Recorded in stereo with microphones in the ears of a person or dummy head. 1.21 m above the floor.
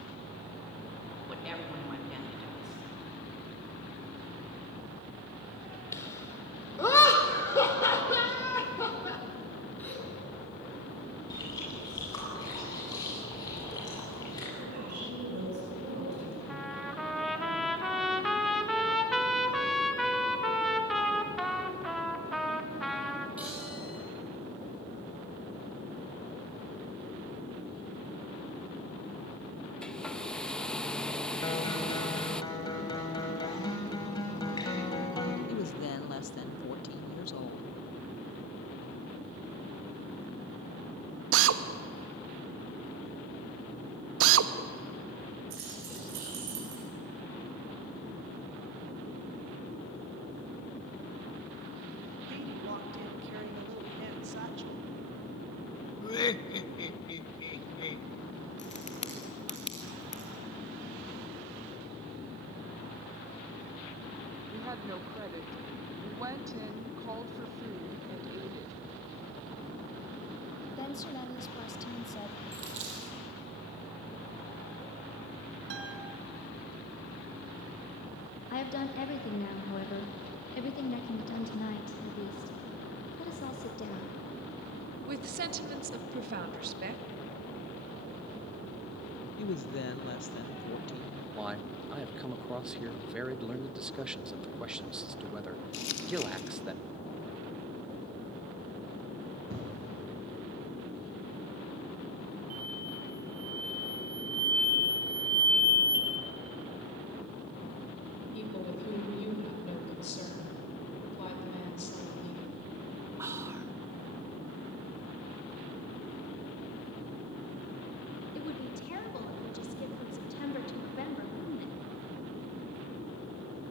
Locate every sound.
1.3 s a woman speaking: 10° right (ahead or behind), 4.5 m
5.9 s laughter: 25° left (ahead or behind), 3.5 m
9.8 s a gasp: 20° left (ahead or behind), 6.5 m
11.3 s chewing: 30° left (ahead or behind), 8 m
14.6 s a woman speaking: 60° right (ahead or behind), 8 m
16.5 s a trumpet: 10° right (ahead or behind), 2 m
23.4 s a chime: 15° right (ahead or behind), 4 m
29.8 s a hair dryer: 10° left (ahead or behind), 0.6 m
31.4 s a guitar: 10° left (ahead or behind), 1.3 m
35.5 s a woman speaking: 75° left (ahead or behind), 0.7 m
41.3 s a drill: 75° right (ahead or behind), 1.1 m
45.5 s keys jangling: 70° right (ahead or behind), 8.5 m
52.3 s a woman speaking: 60° right (ahead or behind), 2 m
56.0 s laughter: 30° left (ahead or behind), 0.7 m
58.6 s a crack: 25° left (ahead or behind), 1.9 m
64.5 s a woman speaking: 25° right (ahead or behind), 0.9 m
70.8 s a woman speaking: 30° left (ahead or behind), 0.9 m
72.5 s a dropped coin: 30° right (ahead or behind), 8.5 m
75.7 s a guitar: 70° right (ahead or behind), 3 m
78.5 s a woman speaking: 60° left (ahead or behind), 1.4 m
85.1 s a woman speaking: 45° right (ahead or behind), 1.9 m
89.4 s a woman speaking: 50° left (ahead or behind), 1.1 m
91.3 s a man speaking: 5° left (ahead or behind), 0.8 m
95.7 s crumpling: 80° left, 2 m
99.5 s an explosion: 70° right (ahead or behind), 7.5 m
102.5 s an explosion: 85° right, 4 m
108.3 s a woman speaking: 45° left (ahead or behind), 5.5 m
113.2 s whispering: 5° right (ahead or behind), 0.6 m
118.3 s a woman speaking: 60° left (ahead or behind), 2 m